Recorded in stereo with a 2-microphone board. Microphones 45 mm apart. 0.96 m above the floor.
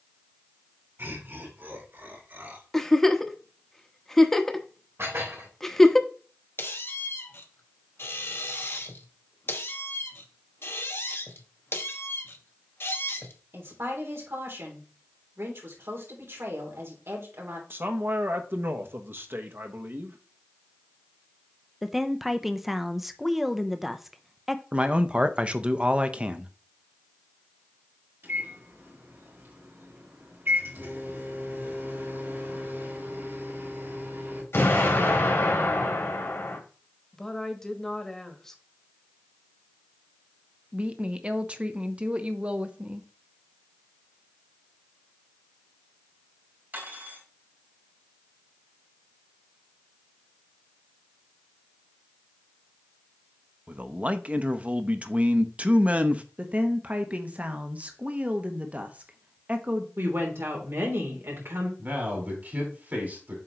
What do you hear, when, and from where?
1.0 s laughter: 55° right (ahead or behind), 4.5 m; by 2.6 s 45° right (ahead or behind), 3.5 m
2.7 s a giggle: 10° left (ahead or behind), 0.8 m
5.0 s dishes clattering: 80° right, 3 m
6.6 s a squeak: 65° left (ahead or behind), 1.0 m
13.5 s a woman speaking: 70° right (ahead or behind), 3 m
17.7 s a man speaking: 55° right (ahead or behind), 1.0 m
21.8 s a woman speaking: 5° right (ahead or behind), 0.6 m
24.7 s a man speaking: 25° right (ahead or behind), 0.6 m
28.2 s a microwave: 60° right (ahead or behind), 4.5 m
34.5 s an explosion: 70° left (ahead or behind), 2.5 m
37.1 s a woman speaking: 10° left (ahead or behind), 1.1 m
40.7 s a woman speaking: 25° right (ahead or behind), 0.7 m
46.7 s cutlery clinking: 45° right (ahead or behind), 3.5 m
53.7 s a man speaking: 30° right (ahead or behind), 0.7 m
56.4 s a woman speaking: 35° right (ahead or behind), 1.0 m
60.0 s a woman speaking: 70° right (ahead or behind), 3 m
61.8 s a man speaking: 40° right (ahead or behind), 4 m